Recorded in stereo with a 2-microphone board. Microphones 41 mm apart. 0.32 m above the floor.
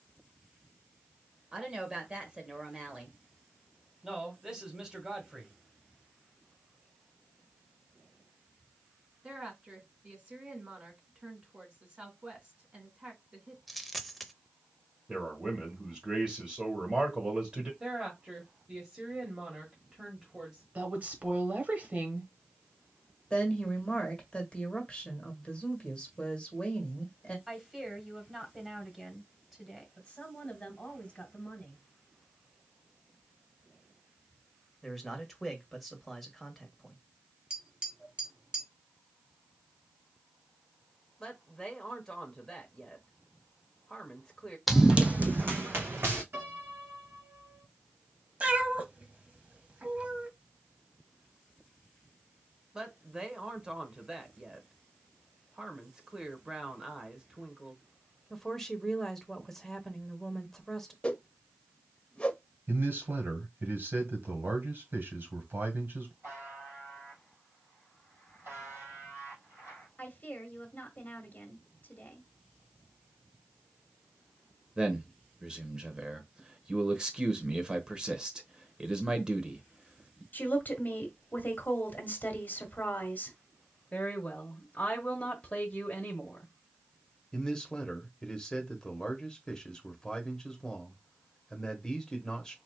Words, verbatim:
I don't know about that, said Nora O'Malley. No, this is Mister Godfrey. Thereafter, the Assyrian monarch turned towards the southwest and attacked the Hittites. There are women whose grace is so remarkable as to... Thereafter, the Assyrian monarch turned towards... That would spoil everything. Then he remarked that the eruption of Vesuvius was waning and... I fear you have not been out again today. But some one of them always got the money. There is not a twig, but supplies a contact point. But they aren't on to that yet. Harmon's clear. But they aren't on to that yet. Harmon's clear brown eyes twinkled. Before she realized what was happening, the woman thrust... In this letter, it is said that the largest fishes were five inches... I fear you have not been out again today. Then, resumed Javert, you will excuse me if I persist. It is my duty. She looked at me with a cold and steady surprise. Very well. I will not plague you any more. In this letter, it is said that the largest fishes were five inches long, and that these did not...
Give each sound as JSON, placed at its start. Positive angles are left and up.
{"t": 1.5, "sound": "a woman speaking", "side_deg": -20, "distance_m": 1.3}
{"t": 4.0, "sound": "a man speaking", "side_deg": -20, "distance_m": 1.8}
{"t": 9.2, "sound": "a woman speaking", "side_deg": -35, "distance_m": 2.5}
{"t": 13.7, "sound": "a dropped coin", "side_deg": 0, "distance_m": 0.5}
{"t": 15.1, "sound": "a man speaking", "side_deg": -20, "distance_m": 1.4}
{"t": 17.8, "sound": "a woman speaking", "side_deg": -15, "distance_m": 1.5}
{"t": 20.8, "sound": "a woman speaking", "side_deg": -35, "distance_m": 1.2}
{"t": 23.3, "sound": "a woman speaking", "side_deg": 25, "distance_m": 1.6}
{"t": 27.5, "sound": "a woman speaking", "side_deg": -10, "distance_m": 1.7}
{"t": 30.0, "sound": "a woman speaking", "side_deg": 20, "distance_m": 1.6}
{"t": 34.8, "sound": "a man speaking", "side_deg": 5, "distance_m": 1.2}
{"t": 37.5, "sound": "tapping", "side_deg": -25, "distance_m": 1.6}
{"t": 41.2, "sound": "a woman speaking", "side_deg": 10, "distance_m": 0.9}
{"t": 44.7, "sound": "running footsteps", "side_deg": -5, "distance_m": 0.7}
{"t": 46.3, "sound": "a piano", "side_deg": -65, "distance_m": 3.0}
{"t": 48.4, "sound": "a cat meowing", "side_deg": -35, "distance_m": 1.0}
{"t": 52.7, "sound": "a woman speaking", "side_deg": -15, "distance_m": 0.9}
{"t": 58.3, "sound": "a woman speaking", "side_deg": 10, "distance_m": 0.9}
{"t": 61.0, "sound": "a whoosh", "side_deg": 25, "distance_m": 0.6}
{"t": 62.7, "sound": "a man speaking", "side_deg": -55, "distance_m": 1.7}
{"t": 66.2, "sound": "a buzzer", "side_deg": -65, "distance_m": 3.0}
{"t": 70.0, "sound": "a woman speaking", "side_deg": 45, "distance_m": 1.5}
{"t": 74.8, "sound": "a man speaking", "side_deg": -20, "distance_m": 0.9}
{"t": 80.3, "sound": "a woman speaking", "side_deg": 45, "distance_m": 1.5}
{"t": 83.9, "sound": "a woman speaking", "side_deg": 25, "distance_m": 1.1}
{"t": 87.3, "sound": "a man speaking", "side_deg": 15, "distance_m": 1.2}